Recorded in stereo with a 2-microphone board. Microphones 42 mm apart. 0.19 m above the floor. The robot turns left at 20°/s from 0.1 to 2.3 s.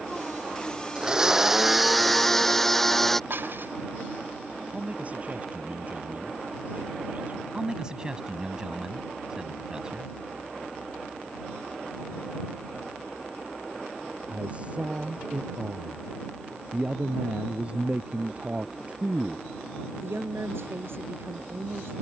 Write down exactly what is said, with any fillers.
I'll make a suggestion, young gentleman. I'll make a suggestion, young gentleman, said the professor. I saw it all. The other man was making talk too. The young man's face had become almost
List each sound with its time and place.
0.9 s a blender: 20° right (ahead or behind); by 3.2 s 10° left (ahead or behind)
3.3 s dishes clattering: 60° right (ahead or behind)
4.7 s a man speaking: 35° right (ahead or behind)
7.5 s a man speaking: 20° right (ahead or behind)
14.3 s a man speaking: 35° right (ahead or behind)
20.0 s a woman speaking: 70° right (ahead or behind)